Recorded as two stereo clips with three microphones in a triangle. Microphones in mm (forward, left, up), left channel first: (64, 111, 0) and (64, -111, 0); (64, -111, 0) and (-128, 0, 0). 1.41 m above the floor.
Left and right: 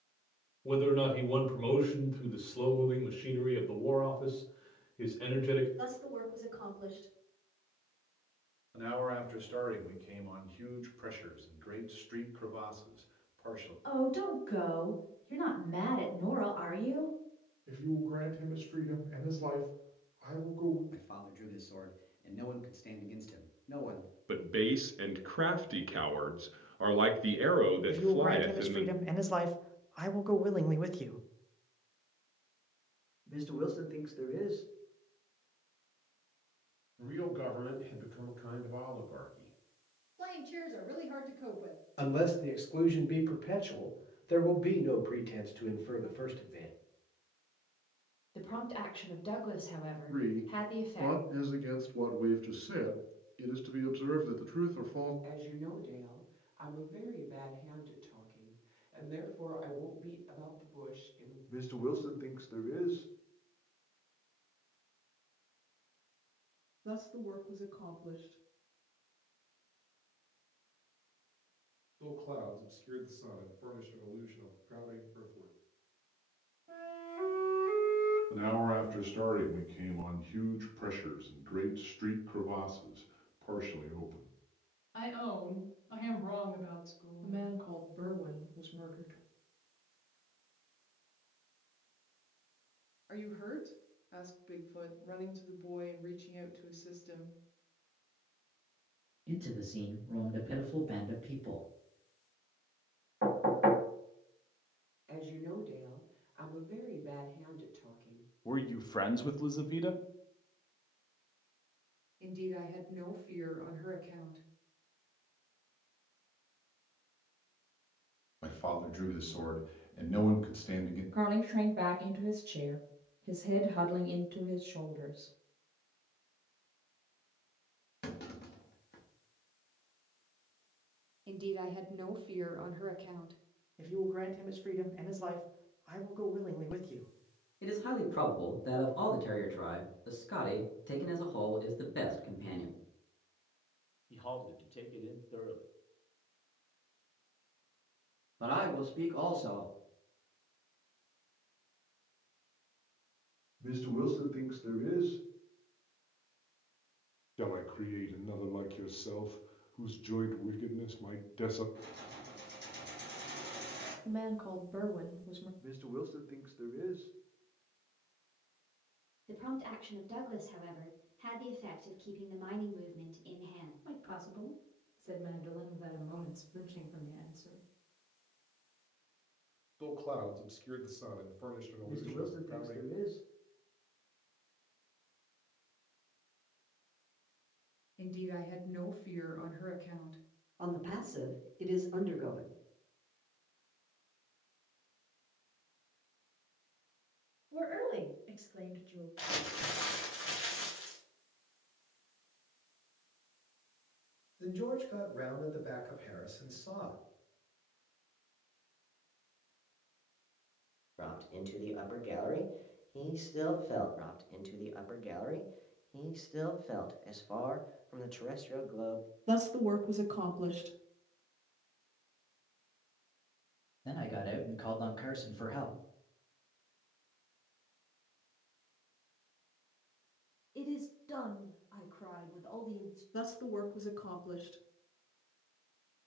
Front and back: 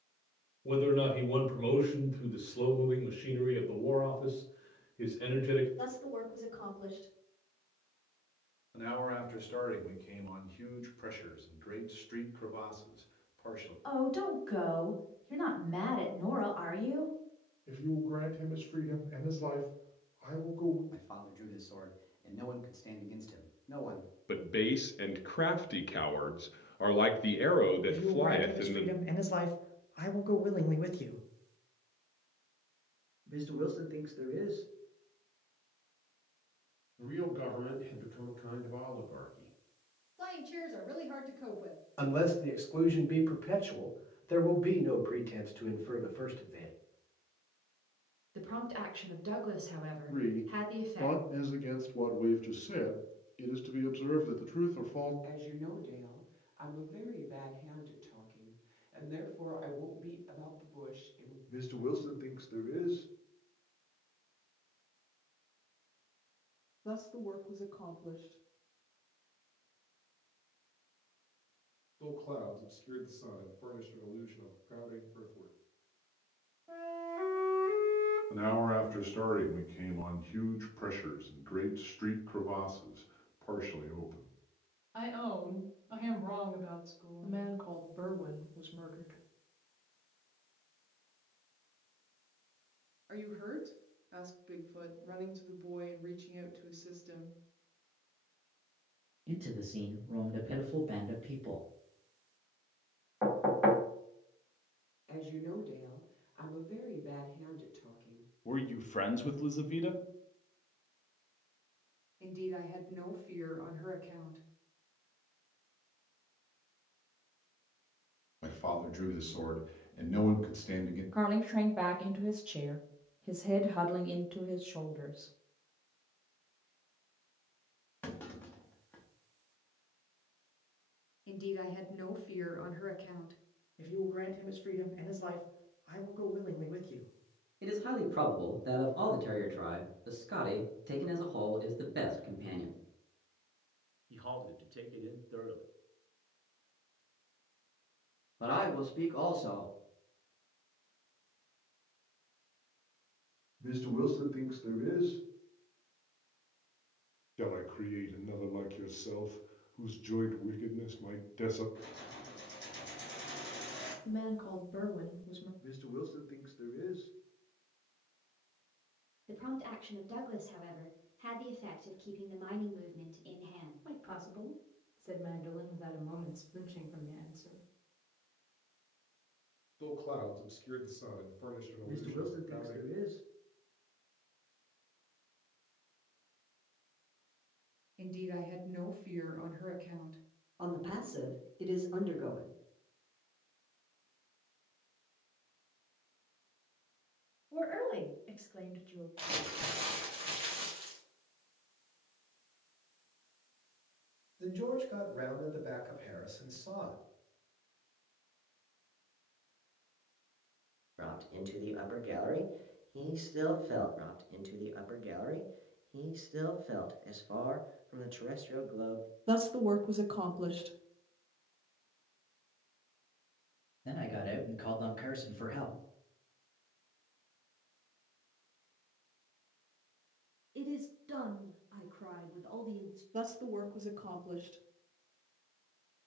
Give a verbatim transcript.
Whether or not he won promotion through the slow-moving machinery of the War Office, his energetic Thus the work was accomplished. An hour after starting, we came on huge pressures and great street crevasses, partially. Oh, don't go. You're not mad at Nora, are you? If you will grant him his freedom and his life, I will go with My father drew his sword, and no one could stand against him. No one. But base and crafty cowards are like the arrow that If you will grant him flieth his in the freedom and his life, I will go willingly with you. Mister Wilson thinks there is. Real government had become a kind of oligarchy. Flying chairs are really hard to cope with. Unless the exclusion be perpetual, there will be no pretense to infer the first advantage. The prompt action of Douglas, however, Agree. had the effect. But as against what we've just said, it is to be observed that the truth or false. As you know, Dale, I'm a very bad hand at talking, and therefore I won't beat about the bush in. Mister Wilson thinks there is. Thus the work was accomplished. Low clouds obscured the sun and furnished an illusion of crowding earthward. An hour after starting, we came on huge pressures and great street crevasses, partially open. I own I am wrong about school. A man called Berwin was murdered. Are you hurt? Asked Bigfoot, running to the boy and reaching out to assist him. Into the scene roamed a pitiful band of people. As you know, Dale, I'm a very bad hand at talking. Were you friends with Lizaveta? Indeed, I had no fear on her account. My father drew his sword, and no one could stand against. Carling shrank back into his chair, his head huddling into his shoulders. Indeed, I had no fear on her account. If you will grant him his freedom and his life, I will go willingly with you. It is highly probable that of all the terrier tribe, the Scottie, taken as a whole, is the best companion. He halted to take it in thoroughly. But I will speak also. Mister Wilson thinks there is. Shall I create another like yourself, whose joint wickedness might desolate? A man called Berwin was murdered. Mister Wilson thinks there is. The prompt action of Douglas, however, had the effect of keeping the mining movement in hand. Quite possible, said Magdalen without a moment's flinching from the answer. Low clouds obscured the sun and furnished an illusion. Mister Wilson thinks there is. Indeed, I had no fear on her account. On the passive, it is undergoing. We're early, exclaimed Jules. Then George got round at the back of Harris and saw. Dropped into the upper gallery. He still felt dropped into the upper gallery. He still felt as far from the terrestrial globe. Thus the work was accomplished. Then I got out and called on Carson for help. It is done, I cried with all the ins- Thus the work was accomplished.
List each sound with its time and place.
0.7 s a man speaking: 20° left, 0.9 m
5.8 s a woman speaking: 90° right, 2.0 m
8.7 s a man speaking: 75° right, 1.1 m
13.8 s a woman speaking: 60° left, 1.9 m
17.7 s a man speaking: 80° right, 2 m
20.9 s a man speaking: 40° left, 0.8 m
24.3 s a man speaking: 70° right, 0.5 m
27.9 s a man speaking: straight ahead, 0.5 m
33.3 s a man speaking: 175° right, 1.0 m
37.0 s a man speaking: 80° right, 1.5 m
40.2 s a woman speaking: 125° right, 1.2 m
42.0 s a man speaking: 50° left, 1.3 m
48.4 s a woman speaking: 155° left, 0.9 m
50.1 s a man speaking: 90° right, 0.8 m
55.2 s a woman speaking: 140° right, 1.7 m
61.5 s a man speaking: 10° left, 0.8 m
66.8 s a woman speaking: 105° right, 0.6 m
72.0 s a man speaking: 95° right, 1.5 m
76.7 s a flute: 135° right, 0.9 m
78.3 s a man speaking: 105° right, 0.8 m
84.9 s a woman speaking: 70° left, 1.5 m
87.2 s a woman speaking: 130° right, 1.1 m
93.1 s a woman speaking: 120° left, 0.8 m
99.3 s a man speaking: 145° right, 0.8 m
103.2 s knocking: 125° right, 1.5 m
105.1 s a woman speaking: 90° right, 1.7 m
108.5 s a man speaking: 20° left, 0.5 m
112.2 s a woman speaking: 130° right, 1.5 m
118.4 s a man speaking: 25° left, 1.1 m
121.1 s a woman speaking: 125° right, 0.5 m
128.0 s a clunk: 50° left, 0.7 m
131.3 s a woman speaking: 20° right, 0.6 m
133.8 s a man speaking: 5° right, 0.6 m
137.6 s a man speaking: 115° left, 0.8 m
144.1 s a man speaking: 150° left, 0.7 m
148.4 s a man speaking: 70° right, 0.7 m
153.6 s a man speaking: 145° right, 1.4 m
157.4 s a man speaking: 25° left, 0.6 m
161.8 s keys jangling: 60° right, 1.3 m
164.1 s a woman speaking: 5° right, 0.5 m
165.6 s a man speaking: 10° right, 0.6 m
169.3 s a woman speaking: 145° right, 1.8 m
173.8 s a woman speaking: 125° right, 1.6 m
179.8 s a man speaking: straight ahead, 0.9 m
181.8 s a man speaking: 155° left, 0.5 m
188.0 s a woman speaking: 110° left, 0.6 m
190.6 s a man speaking: 145° right, 1.2 m
197.5 s a woman speaking: 115° right, 1.2 m
199.2 s crumpling: 85° left, 0.9 m
204.4 s a man speaking: 95° left, 1.9 m
211.0 s a man speaking: 145° left, 1.0 m
214.0 s a man speaking: straight behind, 0.6 m
219.3 s a woman speaking: 145° right, 0.6 m
223.8 s a man speaking: 15° left, 1.0 m
230.6 s a woman speaking: 160° left, 0.5 m
233.1 s a woman speaking: 100° left, 0.6 m